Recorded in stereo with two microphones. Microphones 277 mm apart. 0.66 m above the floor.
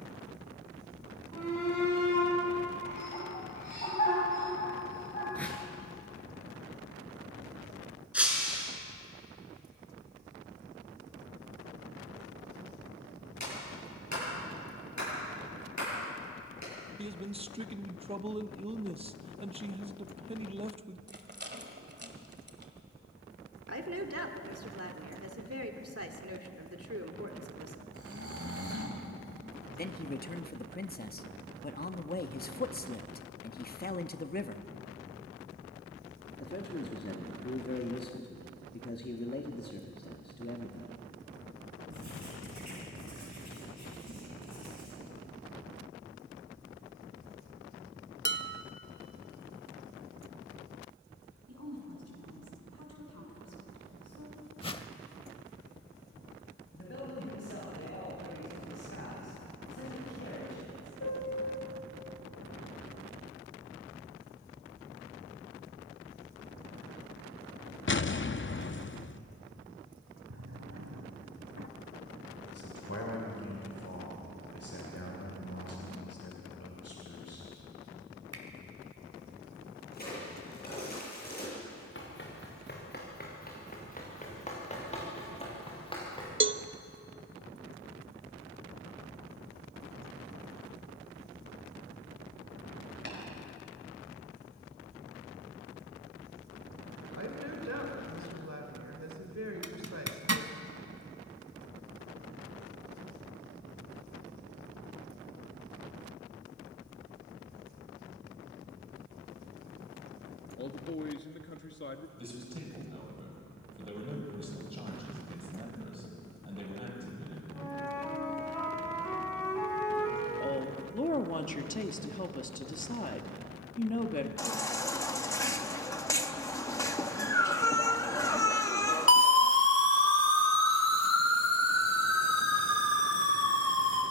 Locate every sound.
1.3 s a shout: 20° left (ahead or behind), 5.5 m; by 5.2 s 35° left (ahead or behind), 4 m
5.3 s a whoosh: 5° left (ahead or behind), 2.5 m
8.1 s breaking glass: 5° right (ahead or behind), 3.5 m
13.4 s a clap: 85° left, 10 m
17.0 s a man speaking: 20° right (ahead or behind), 0.6 m
21.1 s a rattle: 40° right (ahead or behind), 1.6 m
23.7 s a woman speaking: 60° right (ahead or behind), 1.7 m
27.9 s snoring: 55° right (ahead or behind), 2.5 m
29.8 s a man speaking: 35° left (ahead or behind), 0.7 m
36.4 s a man speaking: 35° left (ahead or behind), 1.2 m
41.9 s writing: 75° right (ahead or behind), 8.5 m
48.2 s dishes clattering: 40° right (ahead or behind), 0.7 m
51.5 s a woman speaking: 65° right (ahead or behind), 5.5 m
54.6 s a whoosh: 20° left (ahead or behind), 0.7 m
56.7 s a man speaking: 45° left (ahead or behind), 3.5 m
61.0 s a piano: 70° left (ahead or behind), 3 m
67.9 s an explosion: 45° left (ahead or behind), 0.5 m
70.3 s a drawer: 80° right, 1.3 m
72.5 s a man speaking: 55° left (ahead or behind), 2.5 m
78.3 s a finger snap: 55° right (ahead or behind), 2.5 m
79.9 s a crack: 35° left (ahead or behind), 8 m
82.0 s running footsteps: 45° left (ahead or behind), 4.5 m; by 86.3 s 15° left (ahead or behind), 6.5 m
86.4 s a cowbell: 45° right (ahead or behind), 0.5 m
93.0 s tapping: 40° right (ahead or behind), 4 m
97.1 s a woman speaking: 75° right (ahead or behind), 2 m
99.6 s a zipper: 65° right (ahead or behind), 0.9 m
110.6 s a man speaking: 40° left (ahead or behind), 0.7 m
112.2 s a man speaking: 20° right (ahead or behind), 4.5 m
117.5 s a flute: 10° left (ahead or behind), 5.5 m
120.4 s a woman speaking: 30° left (ahead or behind), 1.2 m
124.4 s a baby crying: 10° left (ahead or behind), 0.7 m
129.1 s a siren: 55° right (ahead or behind), 2.5 m; by 134.0 s 80° right, 6 m